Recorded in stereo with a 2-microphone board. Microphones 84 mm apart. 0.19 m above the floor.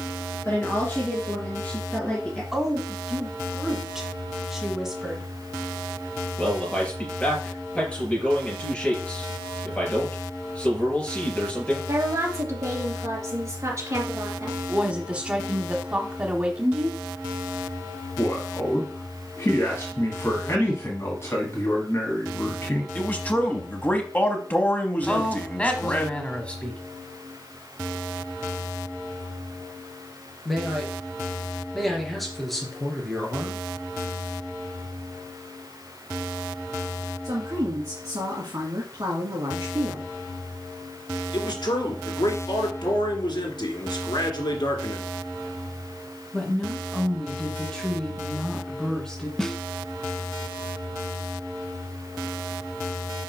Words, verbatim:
But in all she did for him, she felt like the... Oh, you brute, she whispered. Well, if I speak back, Pex will be going in two shapes. If I don't, Silver will see there's something... There are lots of debating clubs in the Scotch capital at that. Was it the striking of the clock that awakened you? Well, he asked me for anything outside the ordinary routine. It was true. The great auditorium was oh, empty. That was a manner of speaking. May I, may I ask for the support of your arm? Some cranes saw a farmer plowing a large field. It was true. The great auditorium was empty and was gradually darkening. But not only did the tree not burst, it...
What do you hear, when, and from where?
0.5 s a woman speaking: 35° left (ahead or behind), 3 m; by 2.4 s 15° left (ahead or behind), 3 m
2.5 s a woman speaking: 5° right (ahead or behind), 1.8 m
6.4 s a man speaking: 15° left (ahead or behind), 3.5 m
11.9 s a woman speaking: 40° right (ahead or behind), 3 m
14.7 s a woman speaking: 15° right (ahead or behind), 1.1 m
18.2 s a man speaking: 30° left (ahead or behind), 1.7 m
22.9 s a man speaking: 20° left (ahead or behind), 1.0 m
25.1 s a man speaking: 15° left (ahead or behind), 1.4 m
30.4 s a man speaking: centre (ahead or behind), 3 m
37.2 s a woman speaking: 45° right (ahead or behind), 1.8 m
41.3 s a man speaking: 60° left (ahead or behind), 2 m
46.3 s a woman speaking: 5° left (ahead or behind), 2.5 m
49.4 s a snare drum: 5° left (ahead or behind), 0.6 m